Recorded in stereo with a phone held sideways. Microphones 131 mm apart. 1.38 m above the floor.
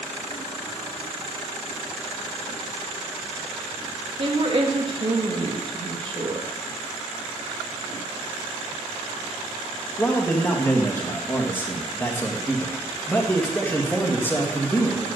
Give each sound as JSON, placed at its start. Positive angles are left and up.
{"t": 4.2, "sound": "a woman speaking", "side_deg": -45, "distance_m": 1.7}
{"t": 10.0, "sound": "a man speaking", "side_deg": 15, "distance_m": 1.8}